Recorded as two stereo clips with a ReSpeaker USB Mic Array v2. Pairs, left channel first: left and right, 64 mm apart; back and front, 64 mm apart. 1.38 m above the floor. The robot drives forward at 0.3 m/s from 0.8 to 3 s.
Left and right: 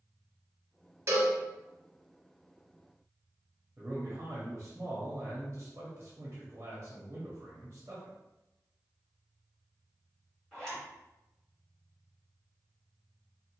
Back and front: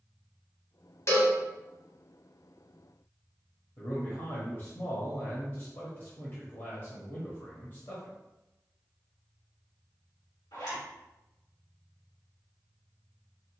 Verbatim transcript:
The room behind was small, and despite the splintered glass and window frame, stuffy.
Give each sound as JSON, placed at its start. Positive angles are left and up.
{"t": 1.1, "sound": "a cowbell", "azimuth_deg": -135, "distance_m": 0.9}
{"t": 3.8, "sound": "a man speaking", "azimuth_deg": -140, "distance_m": 0.9}
{"t": 10.5, "sound": "a zipper", "azimuth_deg": 170, "distance_m": 2.0}